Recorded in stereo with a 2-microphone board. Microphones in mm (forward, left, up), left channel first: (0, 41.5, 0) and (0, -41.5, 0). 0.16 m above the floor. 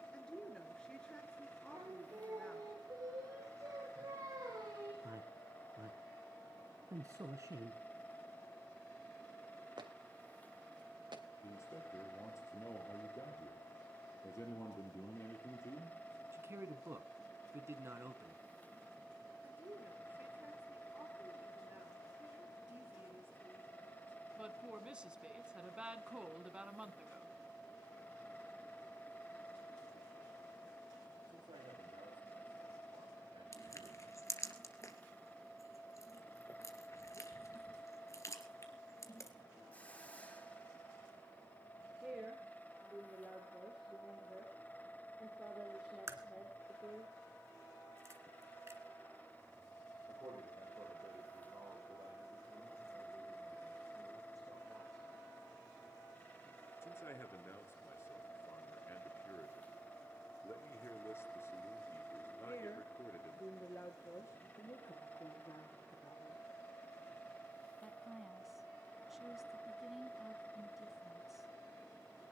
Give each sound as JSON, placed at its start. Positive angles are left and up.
{"t": 0.1, "sound": "a woman speaking", "side_deg": 10, "distance_m": 3.0}
{"t": 1.7, "sound": "singing", "side_deg": -50, "distance_m": 7.5}
{"t": 5.0, "sound": "a man speaking", "side_deg": -45, "distance_m": 1.6}
{"t": 9.8, "sound": "footsteps", "side_deg": -75, "distance_m": 2.5}
{"t": 11.4, "sound": "a man speaking", "side_deg": 40, "distance_m": 3.5}
{"t": 16.3, "sound": "a man speaking", "side_deg": -35, "distance_m": 1.3}
{"t": 19.4, "sound": "a woman speaking", "side_deg": -30, "distance_m": 4.0}
{"t": 24.4, "sound": "a woman speaking", "side_deg": -15, "distance_m": 1.4}
{"t": 31.3, "sound": "a man speaking", "side_deg": -85, "distance_m": 9.5}
{"t": 33.5, "sound": "crushing", "side_deg": 40, "distance_m": 2.5}
{"t": 39.7, "sound": "a hiss", "side_deg": 20, "distance_m": 3.0}
{"t": 42.0, "sound": "a woman speaking", "side_deg": -10, "distance_m": 4.0}
{"t": 46.1, "sound": "a crack", "side_deg": -35, "distance_m": 2.5}
{"t": 50.1, "sound": "a man speaking", "side_deg": -50, "distance_m": 7.5}
{"t": 56.8, "sound": "a man speaking", "side_deg": 35, "distance_m": 3.0}
{"t": 62.5, "sound": "a woman speaking", "side_deg": 35, "distance_m": 3.0}
{"t": 64.6, "sound": "a woman speaking", "side_deg": 55, "distance_m": 4.5}
{"t": 67.8, "sound": "a woman speaking", "side_deg": -5, "distance_m": 1.2}